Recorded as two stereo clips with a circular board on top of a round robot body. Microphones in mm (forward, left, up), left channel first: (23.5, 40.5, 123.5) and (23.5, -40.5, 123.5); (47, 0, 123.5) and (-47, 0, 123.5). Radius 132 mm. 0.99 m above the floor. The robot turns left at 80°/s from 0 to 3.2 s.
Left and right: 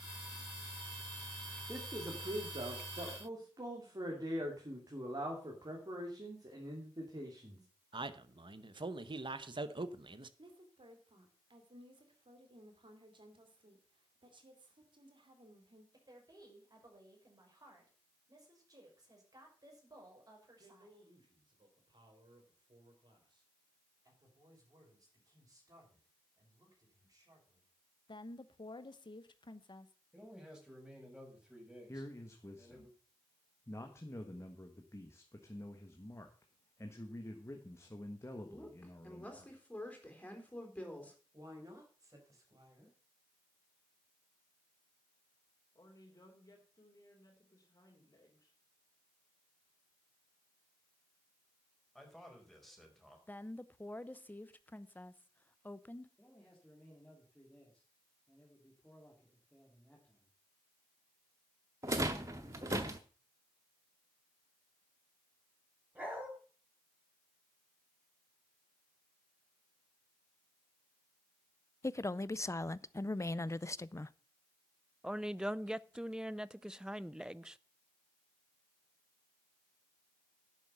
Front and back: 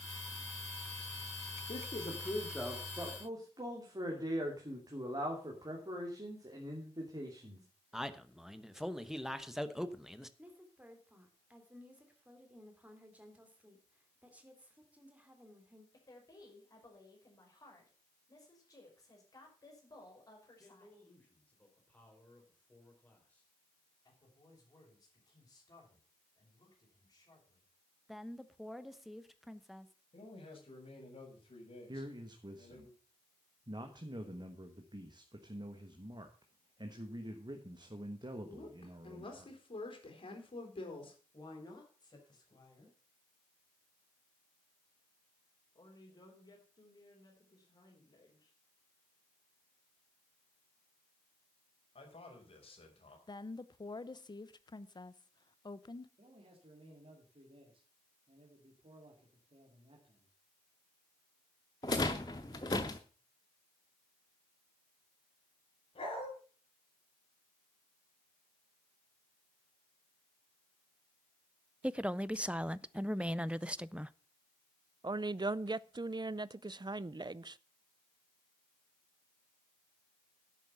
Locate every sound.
1.7 s a man speaking: 15° right, 2.5 m; by 7.7 s 135° right, 2.5 m
7.9 s a man speaking: 95° right, 1.0 m
10.4 s a woman speaking: 105° right, 2.5 m
15.9 s a woman speaking: 50° right, 5.5 m
20.6 s a man speaking: 75° right, 4.5 m
24.1 s a man speaking: 50° right, 6.5 m
28.1 s a woman speaking: 90° left, 1.2 m
30.1 s a man speaking: 10° right, 6 m
31.9 s a man speaking: 145° left, 1.4 m
38.5 s a woman speaking: 15° left, 4 m
41.3 s a woman speaking: 45° right, 4.5 m
45.8 s a woman speaking: 40° left, 3 m
52.0 s a man speaking: straight ahead, 4.5 m
53.3 s a woman speaking: 25° left, 1.0 m
56.2 s a man speaking: 170° left, 2.5 m
61.8 s a rattle: 45° right, 0.6 m
66.0 s a dog barking: 20° right, 6.5 m
71.8 s a woman speaking: 110° left, 0.6 m
75.0 s a woman speaking: 170° right, 0.5 m